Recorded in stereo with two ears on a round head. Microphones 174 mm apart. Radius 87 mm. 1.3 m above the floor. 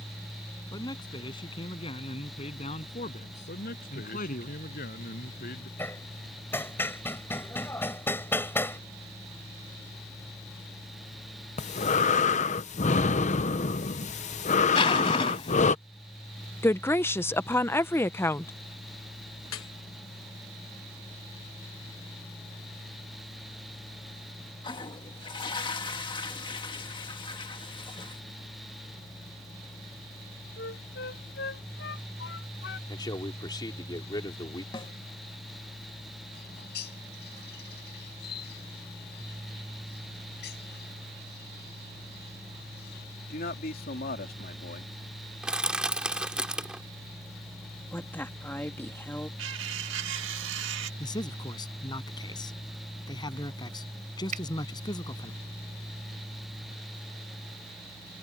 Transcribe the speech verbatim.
But next day she came again and paid down four bits. But next day she came again and paid... Good gracious, upon every account. And shall we proceed to get rid of the weak? Do not be so modest, my boy. What that I beheld? This is, of course, not the case. They have their effects just as much as physical things.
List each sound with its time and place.
0.7 s a man speaking: 20° left (ahead or behind); by 4.5 s 45° left (ahead or behind)
3.5 s a man speaking: 45° left (ahead or behind)
5.8 s hammering: 10° left (ahead or behind)
11.6 s breathing: 35° left (ahead or behind)
14.8 s a zipper: 30° left (ahead or behind)
16.6 s a woman speaking: 10° left (ahead or behind)
19.4 s dripping: 75° left (ahead or behind)
24.6 s a toilet flushing: 25° left (ahead or behind)
30.6 s a flute: 60° left (ahead or behind)
32.9 s a man speaking: 20° left (ahead or behind)
34.7 s a snare drum: 25° left (ahead or behind)
36.3 s a bird: 55° left (ahead or behind)
43.3 s a man speaking: 50° left (ahead or behind)
45.4 s crushing: 5° right (ahead or behind)
47.9 s a woman speaking: 10° left (ahead or behind)
49.4 s cutlery clinking: 65° right (ahead or behind)
51.0 s a man speaking: 20° left (ahead or behind)
54.3 s a finger snap: 40° right (ahead or behind)